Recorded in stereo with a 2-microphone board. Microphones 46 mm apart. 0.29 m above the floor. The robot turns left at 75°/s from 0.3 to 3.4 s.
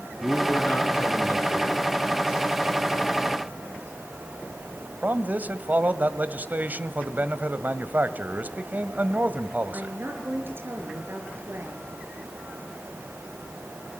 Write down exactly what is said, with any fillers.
From this, it followed that legislation for the benefit of manufacturers became a northern policy. I'm not going to tell you about the play.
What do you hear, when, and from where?
0.2 s a man speaking: 165° left, 5 m; by 1.7 s 60° left, 5 m
5.0 s a man speaking: 40° right (ahead or behind), 1.3 m
9.7 s a woman speaking: 55° right (ahead or behind), 5 m